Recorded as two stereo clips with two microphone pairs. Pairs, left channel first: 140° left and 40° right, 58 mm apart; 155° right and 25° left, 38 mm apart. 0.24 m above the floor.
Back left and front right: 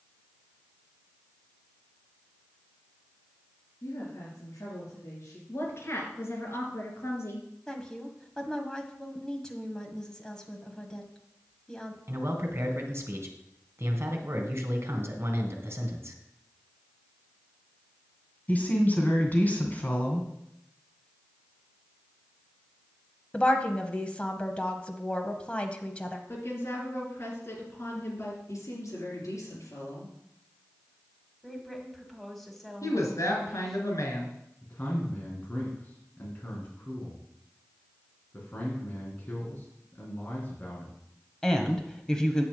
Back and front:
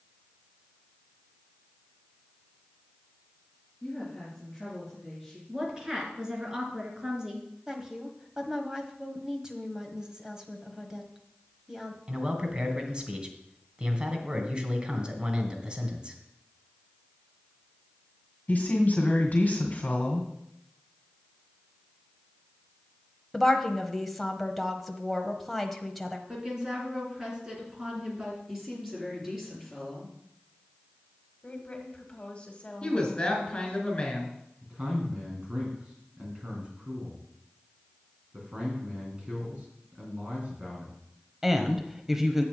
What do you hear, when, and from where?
3.8 s a woman speaking: 115° left, 4 m
5.5 s a woman speaking: 100° left, 3 m
7.7 s a woman speaking: 70° left, 1.5 m
12.1 s a man speaking: 30° right, 1.8 m
18.5 s a woman speaking: straight behind, 1.9 m
23.3 s a woman speaking: 120° left, 1.0 m
26.3 s a woman speaking: 95° left, 3 m
28.5 s a woman speaking: 110° left, 4.5 m
31.4 s a woman speaking: 135° right, 1.7 m
32.8 s a woman speaking: 140° left, 3 m
34.6 s a man speaking: 80° left, 3 m
41.4 s a woman speaking: 75° left, 0.9 m